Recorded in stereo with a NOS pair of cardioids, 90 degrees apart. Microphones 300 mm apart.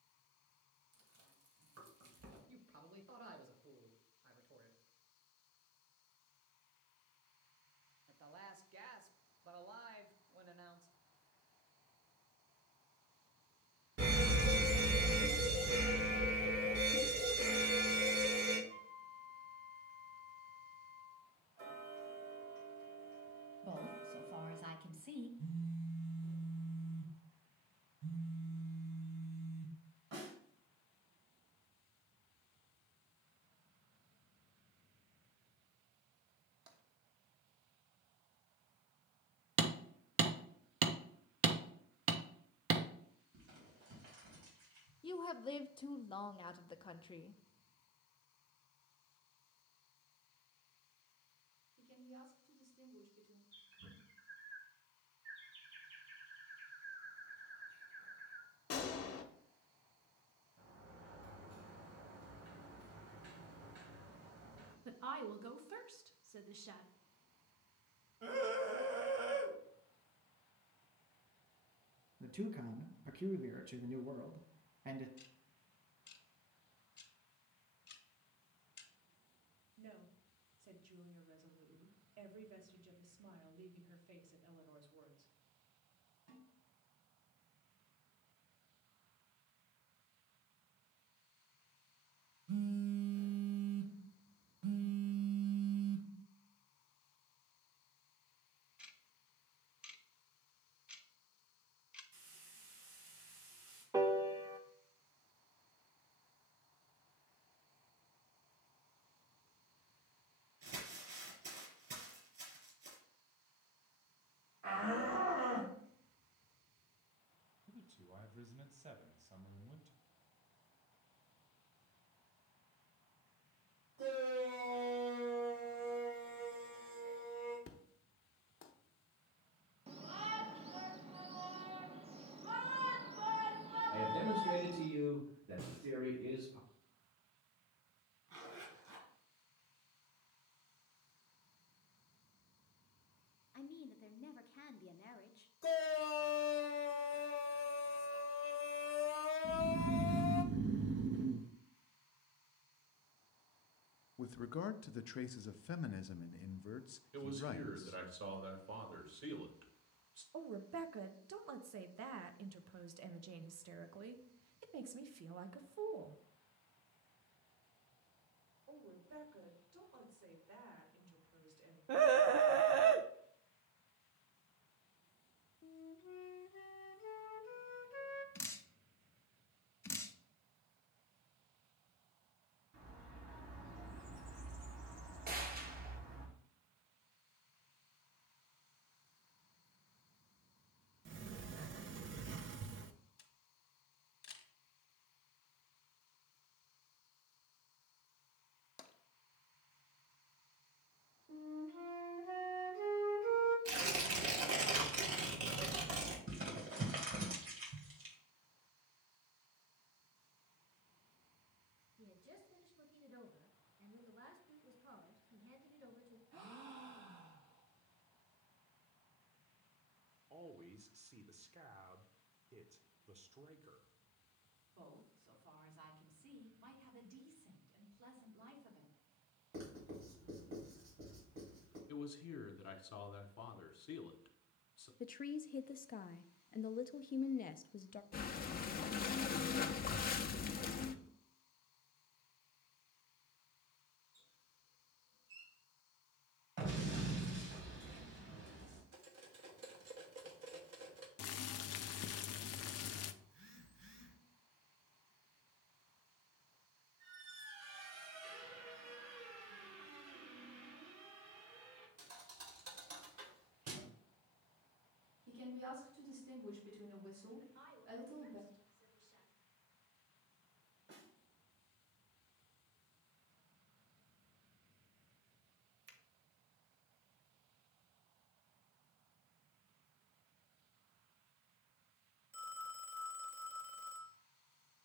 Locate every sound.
0.9 s chewing: 60° right, 2.5 m
2.5 s a man speaking: 50° right, 1.6 m
8.1 s a woman speaking: 55° right, 1.0 m
14.0 s a fire alarm: 65° right, 2.5 m
18.7 s a flute: 50° right, 2 m
21.6 s ticking: 60° right, 3 m
23.6 s a woman speaking: 30° right, 1.3 m
25.4 s a phone buzzing: 60° right, 3 m
30.1 s a snare drum: 60° right, 2.5 m
36.7 s tapping: 55° right, 1.3 m
39.6 s hammering: 50° right, 0.8 m
43.3 s crumpling: 70° right, 4 m
45.0 s a woman speaking: 20° left, 0.6 m
51.8 s a woman speaking: 60° right, 3.5 m
53.5 s a bird: 65° right, 4 m
58.7 s a gunshot: 55° left, 1.0 m
60.6 s a sliding door: 55° right, 2 m
64.8 s a woman speaking: 70° right, 1.1 m
68.2 s a scream: 60° right, 2.5 m
72.2 s a man speaking: 30° right, 1.5 m
75.2 s ticking: 35° left, 1.1 m
79.8 s a woman speaking: 65° right, 1.7 m
86.3 s a snare drum: 60° right, 2.5 m
92.5 s a phone buzzing: 60° right, 1.2 m
98.8 s ticking: 5° right, 0.8 m
102.1 s frying: 65° right, 3.5 m
103.9 s a piano: 10° right, 0.6 m
110.6 s crumpling: 60° right, 4 m
114.6 s a shout: 65° right, 2 m
117.7 s a man speaking: 25° right, 1.3 m
124.0 s a shout: 60° right, 2 m
127.7 s an explosion: 50° left, 0.9 m
129.9 s a shout: 20° right, 0.7 m
133.9 s a man speaking: 65° right, 4 m
135.6 s a snare drum: 65° right, 3.5 m
138.3 s a zipper: 65° right, 3.5 m
143.5 s a woman speaking: 35° left, 0.7 m
145.6 s a shout: 45° left, 1.1 m
149.4 s snoring: 45° right, 0.7 m
154.2 s a man speaking: 50° left, 0.6 m
157.1 s a man speaking: 50° right, 1.7 m
160.3 s a woman speaking: 70° right, 0.8 m
168.7 s a woman speaking: 65° right, 2.5 m
171.9 s a scream: 60° right, 0.5 m
175.6 s a flute: 45° left, 0.8 m
178.3 s dripping: 10° left, 0.6 m
182.7 s a bird: 65° right, 1.8 m
185.3 s a gunshot: 30° right, 1.0 m
191.1 s a sliding door: 45° right, 0.6 m
193.2 s a camera shutter: 55° left, 1.2 m
198.8 s tapping: 25° left, 0.7 m
201.3 s a flute: 65° right, 2.5 m
203.7 s tearing paper: 55° right, 1.5 m
206.3 s crumpling: 50° right, 1.7 m
212.0 s a woman speaking: 45° right, 2.0 m
216.3 s a gasp: 70° right, 1.5 m
220.3 s a man speaking: 25° right, 1.0 m
224.7 s a woman speaking: 65° right, 2 m
229.5 s writing: 70° right, 3.5 m
231.9 s a man speaking: 65° left, 1.1 m
235.0 s a woman speaking: 30° left, 0.5 m
238.1 s breathing: 30° left, 0.6 m
244.1 s a squeak: 70° right, 3.5 m
246.6 s an explosion: 65° right, 3 m
248.9 s cutlery clinking: 70° right, 1.4 m
251.2 s boiling: 60° left, 0.5 m
253.2 s a phone buzzing: 55° right, 2.5 m
257.0 s a squeak: 65° right, 1.5 m
262.0 s a thud: 60° right, 2 m
265.3 s a woman speaking: 65° right, 3 m
267.4 s a woman speaking: 70° right, 3 m
270.9 s a snare drum: 40° right, 1.4 m
275.9 s a finger snap: 40° right, 1.4 m
282.3 s a phone ringing: 10° right, 0.9 m